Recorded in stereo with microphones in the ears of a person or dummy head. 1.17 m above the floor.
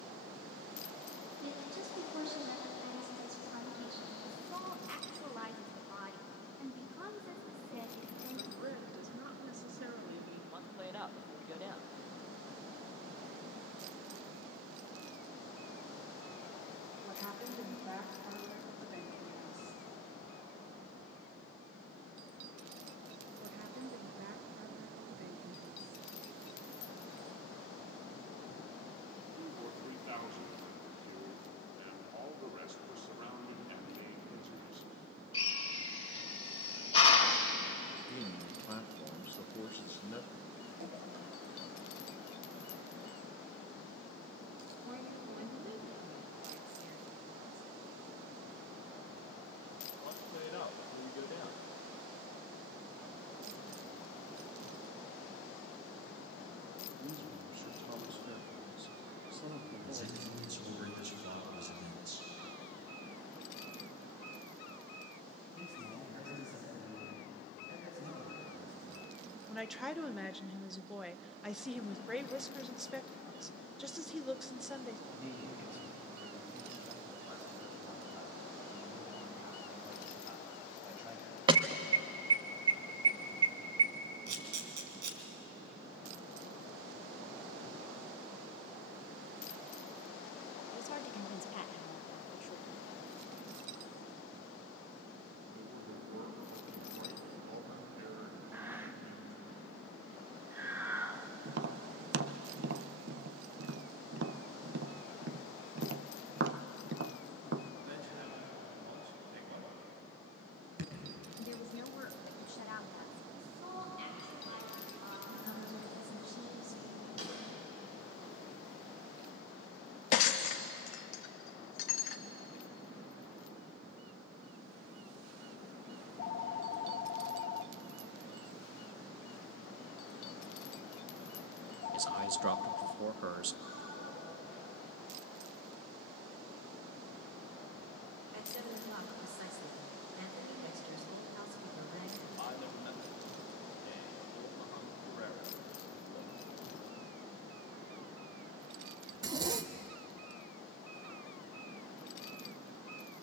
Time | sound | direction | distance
1.4 | a woman speaking | 65° right (ahead or behind) | 2.5 m
4.2 | a woman speaking | 10° right (ahead or behind) | 1.2 m
8.3 | a woman speaking | 80° right | 1.9 m
10.5 | a man speaking | 10° right (ahead or behind) | 0.9 m
17.0 | a woman speaking | 20° right (ahead or behind) | 3.5 m
23.4 | a woman speaking | 50° right (ahead or behind) | 0.8 m
29.4 | a man speaking | 35° right (ahead or behind) | 2.5 m
35.3 | a drill | 30° left (ahead or behind) | 3 m
38.1 | a man speaking | 10° left (ahead or behind) | 0.9 m
40.8 | dripping | 65° right (ahead or behind) | 5 m
44.8 | a woman speaking | 55° right (ahead or behind) | 3 m
50.0 | a man speaking | 60° left (ahead or behind) | 0.9 m
57.0 | a man speaking | 30° right (ahead or behind) | 1.5 m
59.8 | a man speaking | 70° right (ahead or behind) | 5.5 m
65.5 | a man speaking | 50° right (ahead or behind) | 6.5 m
69.5 | a woman speaking | centre (ahead or behind) | 0.8 m
75.1 | a man speaking | 15° right (ahead or behind) | 8.5 m
81.5 | an alarm | 30° right (ahead or behind) | 0.7 m
84.3 | a camera shutter | 65° right (ahead or behind) | 2.5 m
90.7 | a woman speaking | 40° left (ahead or behind) | 0.9 m
95.5 | a man speaking | 80° right | 3 m
98.5 | breathing | 15° right (ahead or behind) | 0.7 m
101.5 | tapping | 65° right (ahead or behind) | 0.6 m
107.9 | hammering | 60° right (ahead or behind) | 3.5 m
111.4 | a woman speaking | 85° left | 0.8 m
113.3 | a woman speaking | 35° right (ahead or behind) | 8.5 m
115.3 | a woman speaking | 85° right | 6 m
117.2 | a snare drum | 35° right (ahead or behind) | 6.5 m
120.1 | breaking glass | 45° left (ahead or behind) | 0.9 m
126.0 | a phone ringing | 40° left (ahead or behind) | 0.7 m
131.9 | a man speaking | 75° right (ahead or behind) | 0.7 m
133.6 | a ringtone | 85° right | 7 m
138.3 | a woman speaking | 90° right | 3.5 m
142.4 | a man speaking | 55° left (ahead or behind) | 2.0 m
149.1 | a zipper | 25° right (ahead or behind) | 0.6 m